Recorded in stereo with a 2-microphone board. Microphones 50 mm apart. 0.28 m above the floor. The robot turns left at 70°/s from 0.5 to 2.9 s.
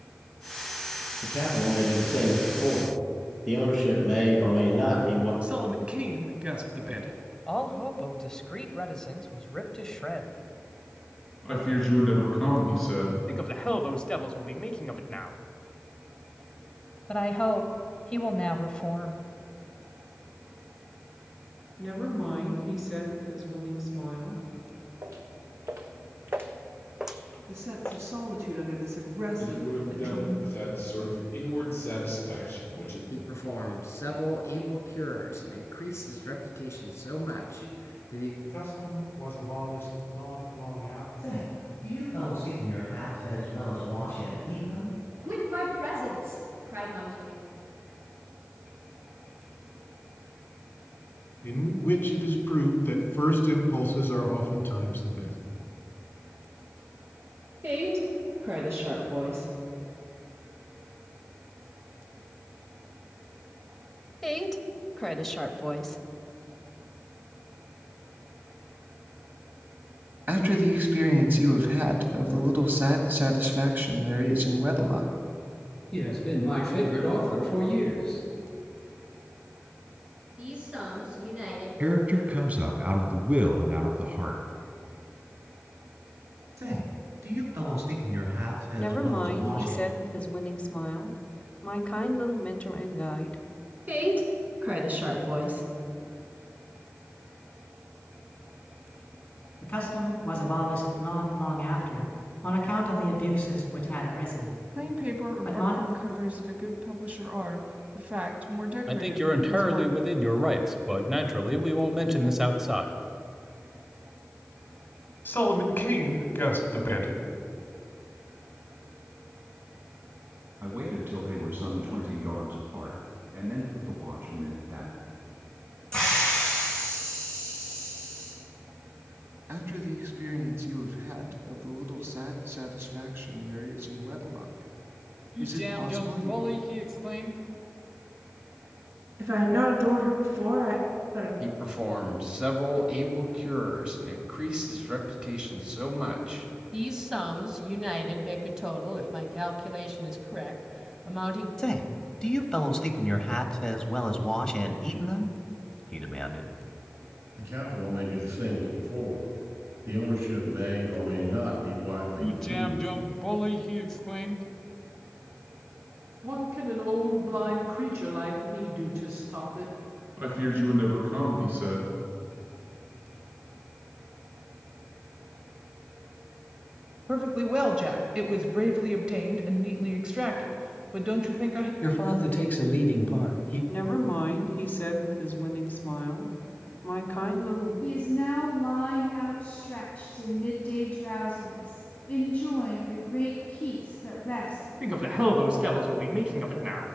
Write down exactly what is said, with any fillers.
The camel, as we've said before, the ownership may or may not be one... Solomon Kane, gasped the bandit. All hope of discreet reticence was ripped to shreds. I feared you would never come, he said. Think of the hell those devils will be making of it now. But I hope he will now reform. Never mind, he said with his winning smile. The sense of solitude under this aggressive... You would have done with that sort of inward satisfaction, which he performed several evil cures and increased his reputation so much that he... The custom was abolished long, long after. Say, you fellows get in your hats as well as wash and eat them? With my presence, cried Montague. In which it is proved that first impulses are oftentimes the best. Eight, cried a sharp voice. Eight, cried a sharp voice. After the experience you have had of the little sad satisfaction there is in Weatherma. He has been my favorite author for years. These sons united. Character comes up out of the will and out of the heart. Say, do you fellows think in your hats? Never mind, he said with his winning smile. My kind little mentor and guide. Eight, cried a sharp voice. The custom was abolished long, long after, on account of the abuses which had arisen. Plain paper or cardboard covers a good publisher are, in fact, more decorated. I think you're entirely within your rights, but naturally we won't mention this outside. Solomon Kane, gasped the bandit. I waited till they were some twenty yards apart, and then put the watch in at that. After the experience you have had of the little sad satisfaction there is in Weatherma. You damn young bully, he exclaimed. If I had not adored her before, I would have... He performed several able cures and increased his reputation so much. These sums, united, make a total, if my calculation is correct, amounting... Say, do you fellows sleep in your hats as well as wash and eat in them? He demanded. The capital may do the same as before. The ownership may or may not be widely... You damn young bully, he exclaimed. What can an old blind creature like me do to stop it? I feared you would never come, he said. Perfectly well, Jack. It was bravely obtained and neatly extracted. But don't you think I... Your father takes a leading part. He... Never mind, he said with his winning smile. My kind little... He is now lying outstretched in midday drowsiness, enjoying the great peace that rests. Think of the hell those devils will be making of it now.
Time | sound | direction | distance
1.2 | a man speaking | 115° left | 4.5 m
5.4 | a man speaking | 25° right (ahead or behind) | 1.9 m
7.5 | a man speaking | 10° left (ahead or behind) | 1.0 m
11.4 | a man speaking | 5° left (ahead or behind) | 4 m
13.3 | a man speaking | 20° left (ahead or behind) | 0.9 m
17.1 | a woman speaking | 20° left (ahead or behind) | 1.2 m
21.8 | a woman speaking | centre (ahead or behind) | 4 m
25.0 | footsteps | 75° right (ahead or behind) | 2 m
27.5 | a woman speaking | 55° right (ahead or behind) | 2.5 m
29.4 | a man speaking | 35° left (ahead or behind) | 5 m
33.1 | a man speaking | 65° left (ahead or behind) | 3 m
38.4 | a man speaking | 40° left (ahead or behind) | 5 m
41.2 | a man speaking | 55° left (ahead or behind) | 4.5 m
45.2 | a woman speaking | 60° right (ahead or behind) | 4.5 m
51.4 | a man speaking | 40° left (ahead or behind) | 2 m
57.6 | a woman speaking | 50° right (ahead or behind) | 5 m
64.2 | a woman speaking | centre (ahead or behind) | 1.0 m
70.3 | a man speaking | 40° right (ahead or behind) | 1.8 m
75.9 | a man speaking | 10° left (ahead or behind) | 4.5 m
80.4 | a woman speaking | 20° right (ahead or behind) | 4.5 m
81.8 | a man speaking | 30° right (ahead or behind) | 2.0 m
86.6 | a man speaking | 70° right (ahead or behind) | 3.5 m
88.8 | a woman speaking | 25° left (ahead or behind) | 0.9 m
93.9 | a woman speaking | 35° right (ahead or behind) | 2.5 m
99.6 | a man speaking | 25° left (ahead or behind) | 3.5 m
104.8 | a woman speaking | 30° right (ahead or behind) | 1.6 m
108.9 | a man speaking | 10° right (ahead or behind) | 0.9 m
115.2 | a man speaking | 40° left (ahead or behind) | 1.9 m
120.6 | a man speaking | 50° right (ahead or behind) | 1.8 m
125.9 | a hiss | 15° left (ahead or behind) | 4 m
129.5 | a man speaking | 55° right (ahead or behind) | 1.7 m
135.3 | a man speaking | 15° right (ahead or behind) | 1.5 m
139.2 | a woman speaking | 65° right (ahead or behind) | 3.5 m
141.4 | a man speaking | 20° right (ahead or behind) | 1.5 m
146.7 | a woman speaking | 10° right (ahead or behind) | 1.6 m
151.6 | a man speaking | 10° left (ahead or behind) | 1.2 m
157.4 | a man speaking | 70° right (ahead or behind) | 4 m
162.2 | a man speaking | 10° left (ahead or behind) | 1.4 m
166.2 | a woman speaking | 60° right (ahead or behind) | 2.5 m
170.2 | a man speaking | 45° right (ahead or behind) | 3.5 m
177.1 | a woman speaking | 20° right (ahead or behind) | 1.1 m
181.8 | a man speaking | 35° left (ahead or behind) | 1.8 m
183.7 | a woman speaking | 35° left (ahead or behind) | 1.8 m
187.8 | a woman speaking | 30° left (ahead or behind) | 1.7 m
194.8 | a man speaking | 20° right (ahead or behind) | 2.5 m